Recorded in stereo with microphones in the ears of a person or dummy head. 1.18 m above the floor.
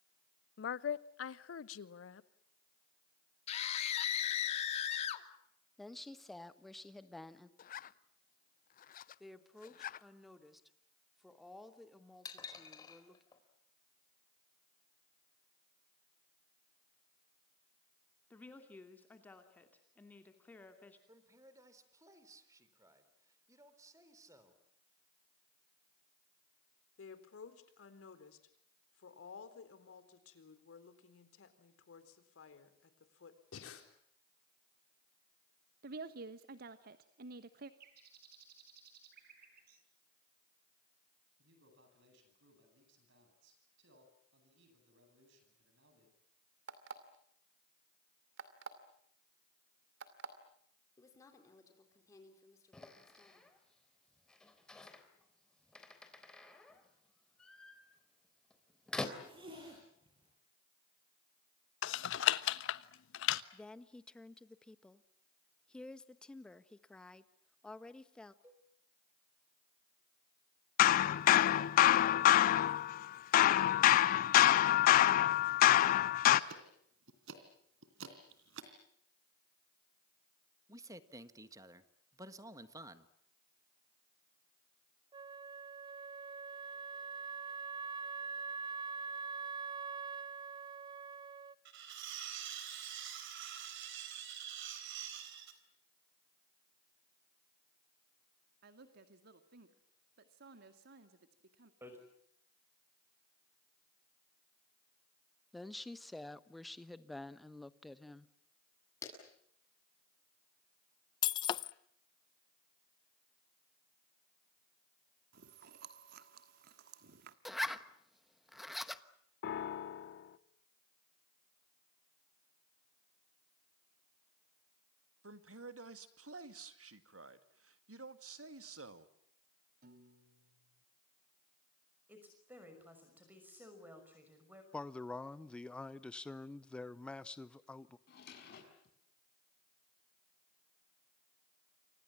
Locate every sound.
0.6 s a woman speaking: 60° left (ahead or behind), 1.0 m; by 2.3 s 80° left, 1.5 m
3.5 s a scream: 40° left (ahead or behind), 3 m
5.8 s a woman speaking: centre (ahead or behind), 1.4 m
7.6 s a zipper: 45° left (ahead or behind), 0.7 m
9.2 s a woman speaking: centre (ahead or behind), 2.5 m
12.2 s dishes clattering: 25° left (ahead or behind), 4 m
18.3 s a woman speaking: 10° left (ahead or behind), 2.5 m
21.1 s a man speaking: 20° right (ahead or behind), 4 m
27.0 s a woman speaking: 85° left, 4 m
33.5 s breathing: 80° left, 4 m
35.8 s a woman speaking: 55° right (ahead or behind), 1.1 m
37.8 s a bird: 60° right (ahead or behind), 5.5 m
41.4 s a man speaking: 75° right (ahead or behind), 9 m
46.7 s an alarm clock: 70° right (ahead or behind), 2.5 m
51.0 s a woman speaking: 20° left (ahead or behind), 4.5 m
52.7 s a door slam: 5° left (ahead or behind), 3.5 m
59.2 s a zipper: 30° right (ahead or behind), 8.5 m
61.8 s typing on a keyboard: 80° left, 1.1 m
63.5 s a woman speaking: 5° left (ahead or behind), 1.5 m
68.4 s a cowbell: 15° right (ahead or behind), 5 m
70.8 s hammering: 50° left (ahead or behind), 0.9 m
76.5 s ticking: 75° right (ahead or behind), 3 m
80.7 s a man speaking: 20° right (ahead or behind), 1.6 m
85.1 s a flute: 25° right (ahead or behind), 0.6 m
91.7 s cutlery clinking: 75° right (ahead or behind), 4 m
98.6 s a woman speaking: 60° right (ahead or behind), 1.9 m
101.8 s hammering: 15° right (ahead or behind), 5 m
105.5 s a woman speaking: centre (ahead or behind), 1.0 m
109.0 s a clap: 20° left (ahead or behind), 8 m
111.2 s breaking glass: 25° left (ahead or behind), 0.7 m
115.3 s chewing: 55° right (ahead or behind), 1.3 m
117.5 s a zipper: centre (ahead or behind), 1.1 m
119.4 s a piano: 60° left (ahead or behind), 1.1 m
125.2 s a man speaking: 75° right (ahead or behind), 2.0 m
129.8 s a piano: 55° right (ahead or behind), 2.5 m
132.1 s a woman speaking: 10° right (ahead or behind), 6 m
134.7 s a man speaking: 5° left (ahead or behind), 0.9 m
138.1 s a drawer: 65° left (ahead or behind), 6.5 m